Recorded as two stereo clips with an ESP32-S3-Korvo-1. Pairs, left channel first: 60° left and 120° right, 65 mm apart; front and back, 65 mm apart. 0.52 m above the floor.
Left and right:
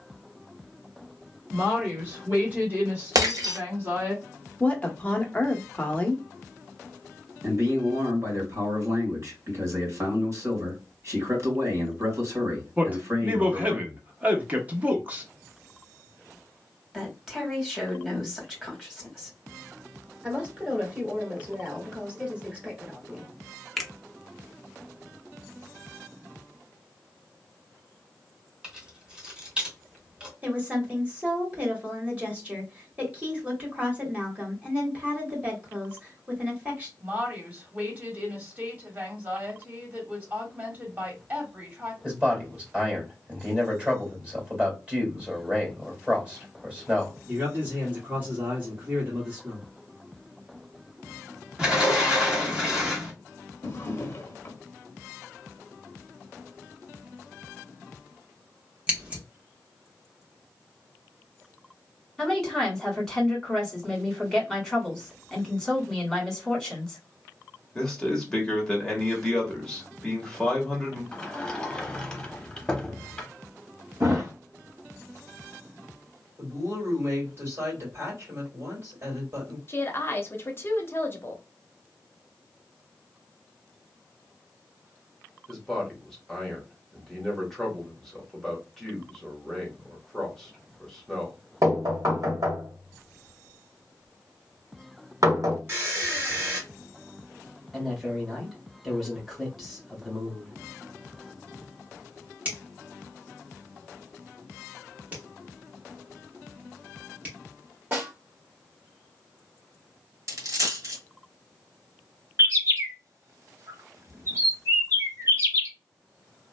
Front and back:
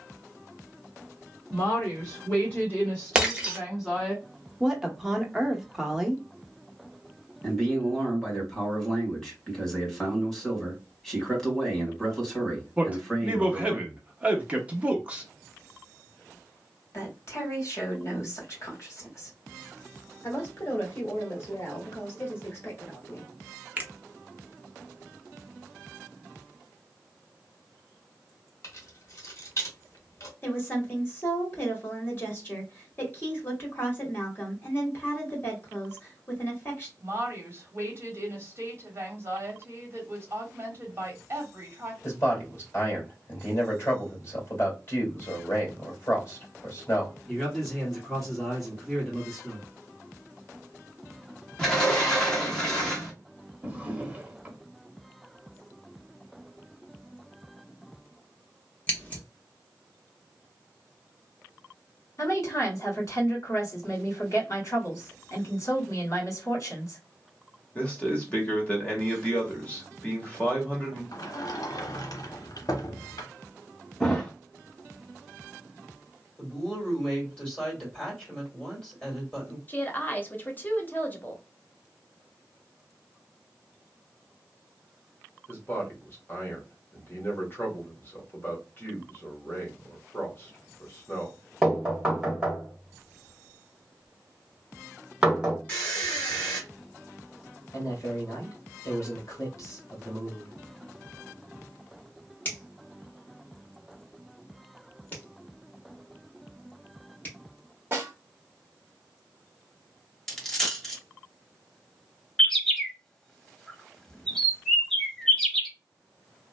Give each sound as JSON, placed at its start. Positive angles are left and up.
{"t": 1.5, "sound": "a woman speaking", "azimuth_deg": -55, "distance_m": 2.0}
{"t": 3.1, "sound": "breaking glass", "azimuth_deg": -105, "distance_m": 0.9}
{"t": 4.6, "sound": "a woman speaking", "azimuth_deg": 100, "distance_m": 0.8}
{"t": 7.4, "sound": "a man speaking", "azimuth_deg": -80, "distance_m": 1.8}
{"t": 12.8, "sound": "a man speaking", "azimuth_deg": -145, "distance_m": 0.7}
{"t": 16.9, "sound": "a woman speaking", "azimuth_deg": -35, "distance_m": 1.7}
{"t": 20.2, "sound": "a woman speaking", "azimuth_deg": -50, "distance_m": 1.7}
{"t": 23.8, "sound": "a finger snap", "azimuth_deg": 145, "distance_m": 0.5}
{"t": 28.6, "sound": "keys jangling", "azimuth_deg": -45, "distance_m": 1.1}
{"t": 30.4, "sound": "a woman speaking", "azimuth_deg": -55, "distance_m": 1.7}
{"t": 37.0, "sound": "a woman speaking", "azimuth_deg": -160, "distance_m": 1.5}
{"t": 42.0, "sound": "a man speaking", "azimuth_deg": -50, "distance_m": 2.0}
{"t": 47.3, "sound": "a man speaking", "azimuth_deg": -85, "distance_m": 1.4}
{"t": 51.6, "sound": "a sliding door", "azimuth_deg": -65, "distance_m": 1.2}
{"t": 53.6, "sound": "a drawer", "azimuth_deg": 110, "distance_m": 0.6}
{"t": 58.9, "sound": "scissors", "azimuth_deg": -60, "distance_m": 1.1}
{"t": 62.2, "sound": "a woman speaking", "azimuth_deg": -30, "distance_m": 1.8}
{"t": 67.8, "sound": "a man speaking", "azimuth_deg": -5, "distance_m": 1.2}
{"t": 71.1, "sound": "a sliding door", "azimuth_deg": -20, "distance_m": 0.7}
{"t": 74.0, "sound": "a thud", "azimuth_deg": -80, "distance_m": 1.7}
{"t": 76.4, "sound": "a woman speaking", "azimuth_deg": -70, "distance_m": 2.0}
{"t": 79.7, "sound": "a woman speaking", "azimuth_deg": 40, "distance_m": 0.8}
{"t": 85.5, "sound": "a man speaking", "azimuth_deg": -20, "distance_m": 1.2}
{"t": 91.6, "sound": "knocking", "azimuth_deg": -105, "distance_m": 1.3}
{"t": 95.7, "sound": "a squeak", "azimuth_deg": -65, "distance_m": 1.6}
{"t": 97.7, "sound": "a man speaking", "azimuth_deg": -30, "distance_m": 1.6}
{"t": 102.5, "sound": "a finger snap", "azimuth_deg": -60, "distance_m": 1.6}
{"t": 107.9, "sound": "a snare drum", "azimuth_deg": -150, "distance_m": 1.3}
{"t": 110.3, "sound": "a dropped coin", "azimuth_deg": -85, "distance_m": 1.0}
{"t": 112.4, "sound": "a bird", "azimuth_deg": -80, "distance_m": 0.8}